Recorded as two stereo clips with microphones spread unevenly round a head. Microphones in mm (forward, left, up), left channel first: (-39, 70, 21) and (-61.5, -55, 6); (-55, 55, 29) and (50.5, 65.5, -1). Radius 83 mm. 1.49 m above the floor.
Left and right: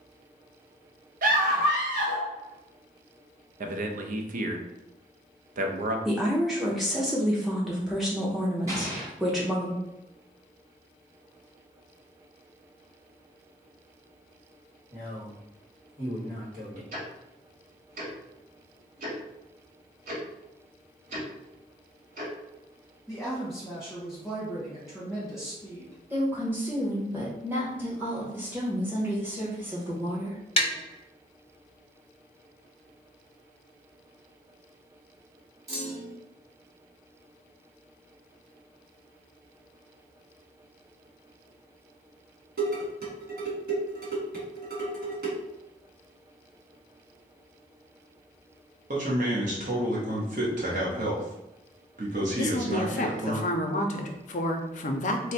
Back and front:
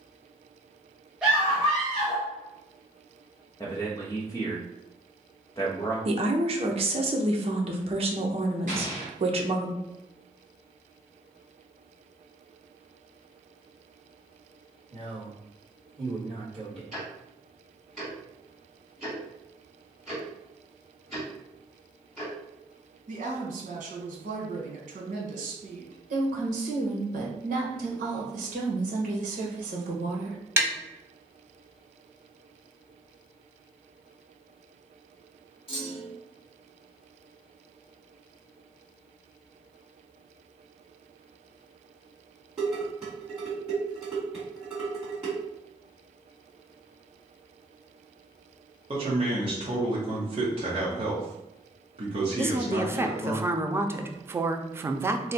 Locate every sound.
1.2 s a scream: 90° right, 0.5 m; by 2.3 s 50° right, 0.9 m
3.6 s a man speaking: 100° right, 0.6 m
6.0 s a woman speaking: 15° right, 0.6 m
8.7 s an explosion: 25° right, 2.0 m
14.9 s a man speaking: 55° right, 1.9 m
16.9 s ticking: 95° right, 1.6 m
23.1 s a woman speaking: 10° right, 1.3 m
26.1 s a woman speaking: 20° right, 1.0 m
30.6 s tapping: 85° left, 0.9 m
35.7 s a clunk: 160° right, 1.6 m
42.6 s dishes clattering: 80° right, 1.6 m
48.9 s a man speaking: 55° right, 0.9 m
52.4 s a woman speaking: 80° left, 0.5 m